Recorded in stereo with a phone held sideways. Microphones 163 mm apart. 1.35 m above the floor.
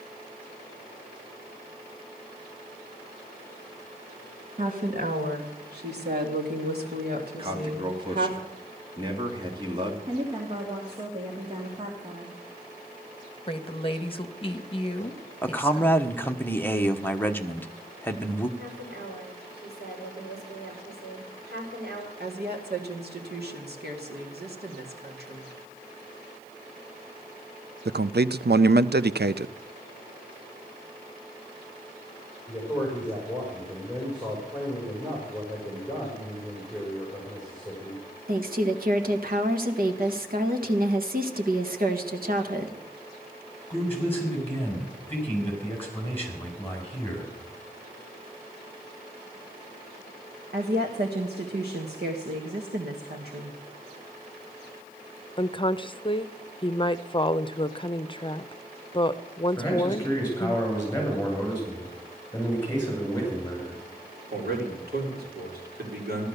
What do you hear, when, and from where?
4.6 s a woman speaking: 60° right (ahead or behind), 2.5 m; by 8.4 s 65° right (ahead or behind), 4 m
7.4 s a man speaking: 30° right (ahead or behind), 2.5 m
10.1 s a woman speaking: 35° right (ahead or behind), 2.5 m
13.5 s a woman speaking: 35° left (ahead or behind), 1.2 m
15.4 s a man speaking: 10° left (ahead or behind), 1.1 m
18.6 s a woman speaking: 80° right, 5.5 m
22.2 s a woman speaking: 80° right, 2.5 m
27.9 s a man speaking: 85° right, 0.5 m
32.5 s a man speaking: 5° right (ahead or behind), 5 m
38.3 s a woman speaking: 60° right (ahead or behind), 1.7 m
43.7 s a man speaking: 10° left (ahead or behind), 5.5 m
50.5 s a woman speaking: 80° right, 1.6 m
55.4 s a woman speaking: 30° left (ahead or behind), 0.6 m
59.6 s a man speaking: 15° left (ahead or behind), 8.5 m
64.3 s a man speaking: 75° right (ahead or behind), 4.5 m